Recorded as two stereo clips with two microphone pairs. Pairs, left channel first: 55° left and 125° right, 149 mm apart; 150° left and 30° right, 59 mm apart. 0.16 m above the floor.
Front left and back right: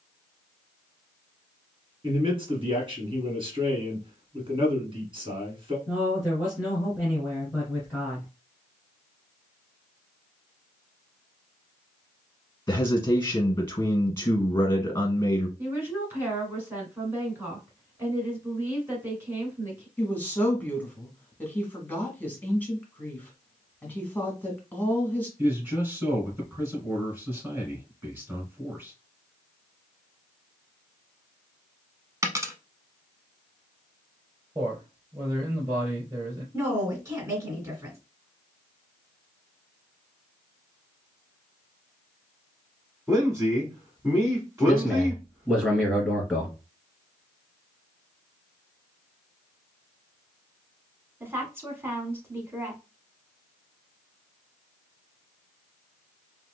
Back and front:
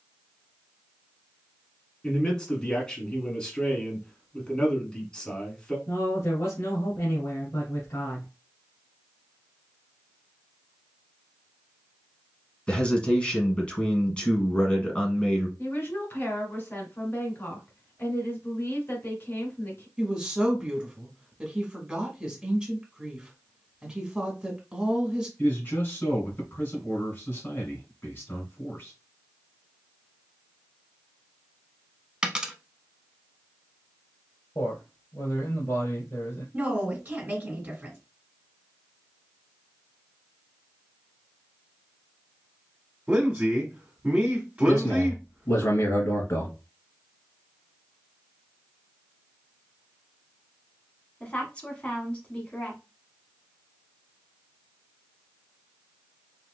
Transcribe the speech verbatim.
In the midst of the action he went astray, and with another deep sigh felt Oh, there was no hope anywhere but with God. The hesitation between two rutted, unmade The original pair were sent from Bangkok, and it is believed that they came from the He was so beautiful that he forgot his ancient grief, and he thought that all his It is just so with the present order of society, based on force. Or, whether in the body there is an No, it can't make any difference. Flimsy? Me This flimsy? man was Ramiro Dorco. The facts were found to be correct.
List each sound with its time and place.
2.0 s a man speaking: 140° right, 1.3 m
5.9 s a man speaking: 155° left, 1.7 m
12.7 s a man speaking: 105° left, 1.4 m
15.6 s a woman speaking: 170° left, 1.7 m
20.0 s a woman speaking: 10° left, 1.3 m
25.4 s a man speaking: 165° left, 2 m
32.2 s a dropped coin: 85° right, 0.6 m
34.5 s a man speaking: 175° left, 3 m
36.5 s a woman speaking: 65° right, 2.0 m
43.1 s a man speaking: 70° right, 1.6 m
44.7 s a man speaking: 150° left, 2.5 m
51.2 s a woman speaking: straight behind, 1.3 m